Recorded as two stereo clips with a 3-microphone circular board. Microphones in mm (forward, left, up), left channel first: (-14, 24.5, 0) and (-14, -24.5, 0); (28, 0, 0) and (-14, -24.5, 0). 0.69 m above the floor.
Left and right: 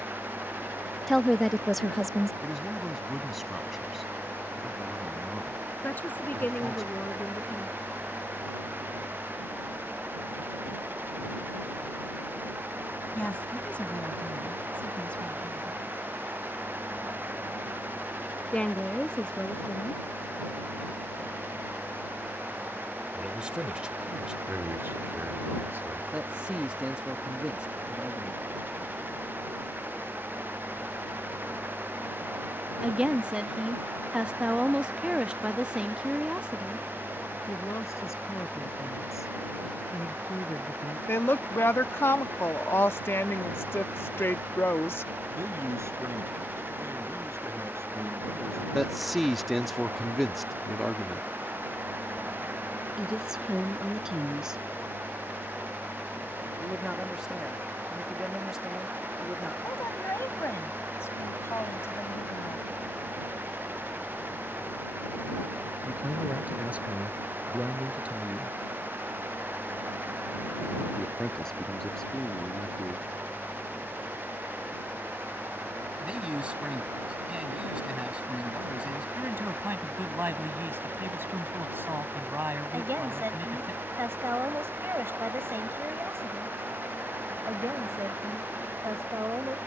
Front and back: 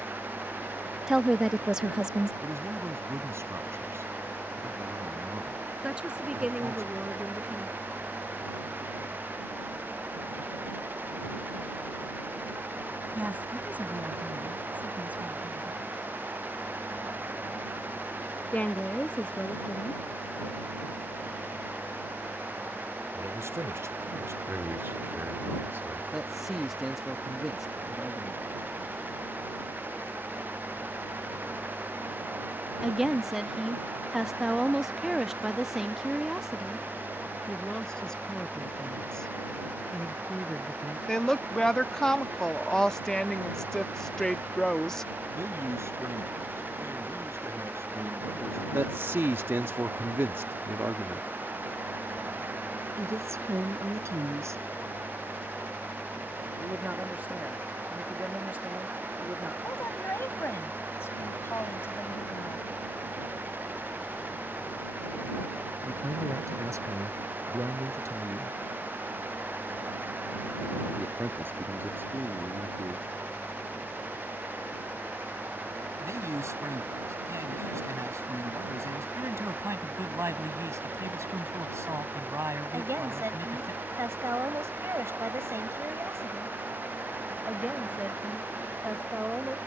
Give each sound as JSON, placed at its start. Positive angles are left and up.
{"t": 1.1, "sound": "a woman speaking", "azimuth_deg": 170}
{"t": 2.4, "sound": "a man speaking", "azimuth_deg": -175}
{"t": 5.8, "sound": "a woman speaking", "azimuth_deg": 145}
{"t": 13.2, "sound": "a woman speaking", "azimuth_deg": 155}
{"t": 18.5, "sound": "a woman speaking", "azimuth_deg": 45}
{"t": 23.1, "sound": "a man speaking", "azimuth_deg": -160}
{"t": 24.5, "sound": "a man speaking", "azimuth_deg": -120}
{"t": 26.1, "sound": "a man speaking", "azimuth_deg": -75}
{"t": 32.8, "sound": "a woman speaking", "azimuth_deg": -85}
{"t": 37.5, "sound": "a woman speaking", "azimuth_deg": 105}
{"t": 41.1, "sound": "a woman speaking", "azimuth_deg": 105}
{"t": 45.3, "sound": "a man speaking", "azimuth_deg": -120}
{"t": 48.7, "sound": "a man speaking", "azimuth_deg": 180}
{"t": 53.0, "sound": "a woman speaking", "azimuth_deg": -165}
{"t": 56.6, "sound": "a man speaking", "azimuth_deg": -160}
{"t": 59.6, "sound": "a woman speaking", "azimuth_deg": 65}
{"t": 65.8, "sound": "a man speaking", "azimuth_deg": -150}
{"t": 71.0, "sound": "a man speaking", "azimuth_deg": 170}
{"t": 76.0, "sound": "a man speaking", "azimuth_deg": -155}
{"t": 79.2, "sound": "a man speaking", "azimuth_deg": -130}
{"t": 82.7, "sound": "a woman speaking", "azimuth_deg": -125}
{"t": 87.5, "sound": "a woman speaking", "azimuth_deg": -85}